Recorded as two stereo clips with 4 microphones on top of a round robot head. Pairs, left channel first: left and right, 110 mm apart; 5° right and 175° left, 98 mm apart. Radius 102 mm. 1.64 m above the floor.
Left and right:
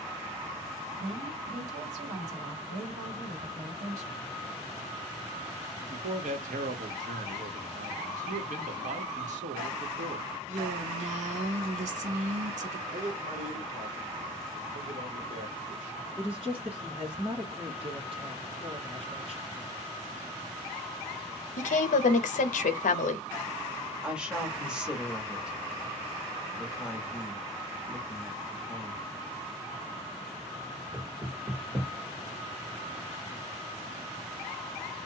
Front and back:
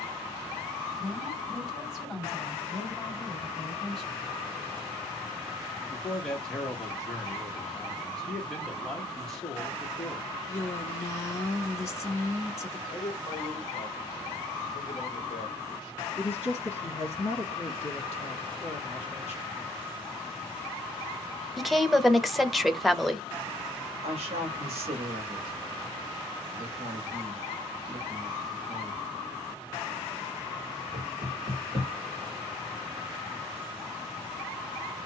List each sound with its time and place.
1.0 s a woman speaking: 100° right, 1.8 m
5.9 s a man speaking: 90° right, 0.8 m
10.5 s a woman speaking: 75° right, 0.7 m
12.9 s a man speaking: 65° right, 1.1 m
16.2 s a woman speaking: 40° right, 1.0 m
21.6 s a woman speaking: 85° left, 0.6 m
24.0 s a woman speaking: 175° right, 0.9 m
30.9 s knocking: 160° right, 1.0 m